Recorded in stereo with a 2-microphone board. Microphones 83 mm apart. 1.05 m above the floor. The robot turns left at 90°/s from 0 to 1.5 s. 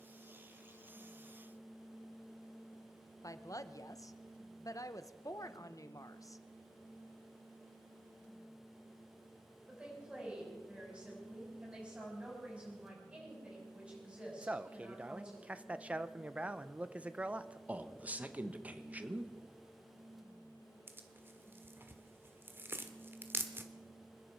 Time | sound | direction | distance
3.2 | a woman speaking | 45° left (ahead or behind) | 0.8 m
9.7 | a woman speaking | 15° right (ahead or behind) | 6.5 m
14.4 | a man speaking | 15° right (ahead or behind) | 0.7 m
17.7 | a man speaking | 20° right (ahead or behind) | 1.1 m
20.9 | tearing paper | 30° right (ahead or behind) | 1.2 m